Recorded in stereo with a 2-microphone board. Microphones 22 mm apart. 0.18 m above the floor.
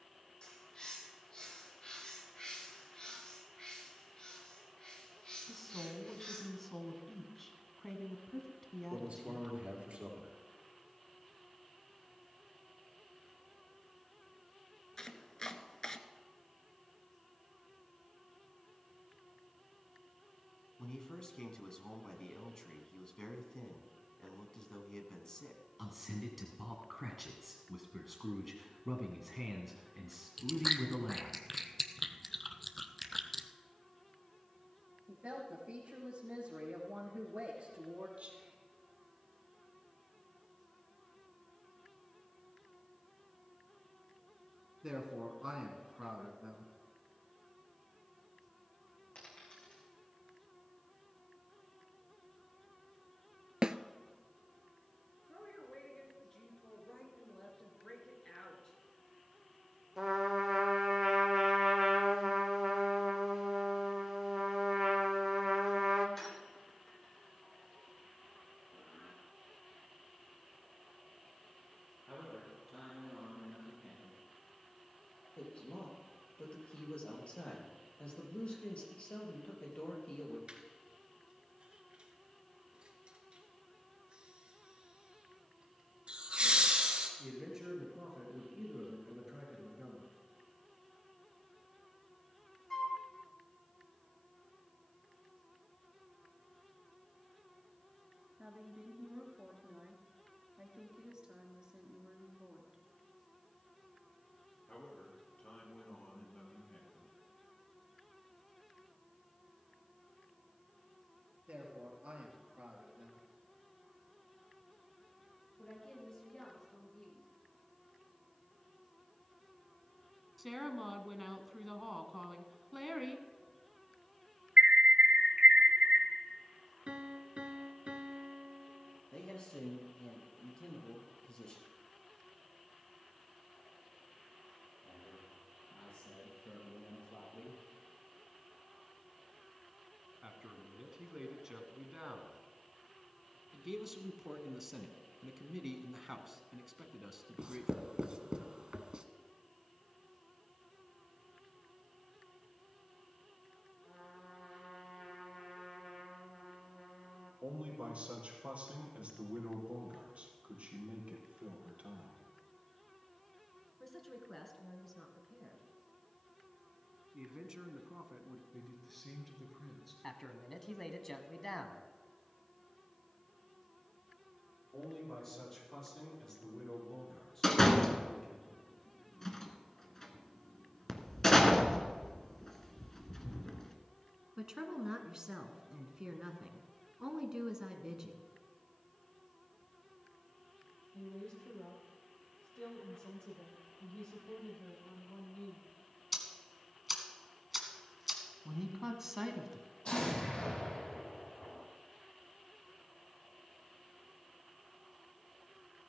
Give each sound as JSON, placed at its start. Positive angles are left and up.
{"t": 0.4, "sound": "a bird", "side_deg": 40, "distance_m": 3.0}
{"t": 5.5, "sound": "a woman speaking", "side_deg": 10, "distance_m": 1.7}
{"t": 8.9, "sound": "a man speaking", "side_deg": -65, "distance_m": 4.0}
{"t": 15.0, "sound": "chopping", "side_deg": 30, "distance_m": 0.8}
{"t": 20.8, "sound": "a man speaking", "side_deg": 30, "distance_m": 1.7}
{"t": 25.8, "sound": "a man speaking", "side_deg": -5, "distance_m": 1.2}
{"t": 30.4, "sound": "chewing", "side_deg": 5, "distance_m": 0.8}
{"t": 35.1, "sound": "a woman speaking", "side_deg": -55, "distance_m": 4.0}
{"t": 38.2, "sound": "whispering", "side_deg": -75, "distance_m": 5.5}
{"t": 44.8, "sound": "a man speaking", "side_deg": -25, "distance_m": 1.6}
{"t": 49.1, "sound": "a dropped coin", "side_deg": 55, "distance_m": 5.0}
{"t": 53.6, "sound": "a snare drum", "side_deg": -40, "distance_m": 0.5}
{"t": 55.3, "sound": "a woman speaking", "side_deg": 30, "distance_m": 3.0}
{"t": 60.0, "sound": "a trumpet", "side_deg": -20, "distance_m": 1.7}
{"t": 66.2, "sound": "a squeak", "side_deg": 10, "distance_m": 2.5}
{"t": 72.1, "sound": "a man speaking", "side_deg": 0, "distance_m": 4.5}
{"t": 75.4, "sound": "a woman speaking", "side_deg": 60, "distance_m": 4.5}
{"t": 80.5, "sound": "laughter", "side_deg": -55, "distance_m": 3.0}
{"t": 87.2, "sound": "a man speaking", "side_deg": -20, "distance_m": 3.5}
{"t": 92.7, "sound": "a flute", "side_deg": 25, "distance_m": 3.5}
{"t": 98.4, "sound": "a woman speaking", "side_deg": -35, "distance_m": 2.5}
{"t": 104.7, "sound": "a man speaking", "side_deg": 65, "distance_m": 3.5}
{"t": 111.5, "sound": "a man speaking", "side_deg": -65, "distance_m": 4.0}
{"t": 115.6, "sound": "a woman speaking", "side_deg": 30, "distance_m": 4.0}
{"t": 120.4, "sound": "a woman speaking", "side_deg": 0, "distance_m": 1.2}
{"t": 124.6, "sound": "an alarm", "side_deg": -55, "distance_m": 3.0}
{"t": 126.9, "sound": "a piano", "side_deg": -50, "distance_m": 0.9}
{"t": 129.1, "sound": "a man speaking", "side_deg": 40, "distance_m": 2.5}
{"t": 134.8, "sound": "a man speaking", "side_deg": 60, "distance_m": 4.0}
{"t": 140.2, "sound": "a man speaking", "side_deg": -30, "distance_m": 1.6}
{"t": 143.5, "sound": "a man speaking", "side_deg": -10, "distance_m": 1.3}
{"t": 147.4, "sound": "writing", "side_deg": -45, "distance_m": 0.9}
{"t": 153.8, "sound": "a trumpet", "side_deg": 15, "distance_m": 3.0}
{"t": 157.4, "sound": "a man speaking", "side_deg": -75, "distance_m": 4.0}
{"t": 163.8, "sound": "a woman speaking", "side_deg": 10, "distance_m": 2.5}
{"t": 167.1, "sound": "a man speaking", "side_deg": -30, "distance_m": 1.3}
{"t": 168.5, "sound": "a man speaking", "side_deg": 5, "distance_m": 2.5}
{"t": 170.0, "sound": "a man speaking", "side_deg": 15, "distance_m": 1.1}
{"t": 174.7, "sound": "a man speaking", "side_deg": 20, "distance_m": 7.0}
{"t": 177.4, "sound": "a door slam", "side_deg": 20, "distance_m": 1.6}
{"t": 184.4, "sound": "a woman speaking", "side_deg": -30, "distance_m": 1.6}
{"t": 190.9, "sound": "a woman speaking", "side_deg": 55, "distance_m": 4.5}
{"t": 196.1, "sound": "ticking", "side_deg": -5, "distance_m": 2.0}
{"t": 198.4, "sound": "a woman speaking", "side_deg": -20, "distance_m": 1.3}
{"t": 199.8, "sound": "an explosion", "side_deg": 50, "distance_m": 3.0}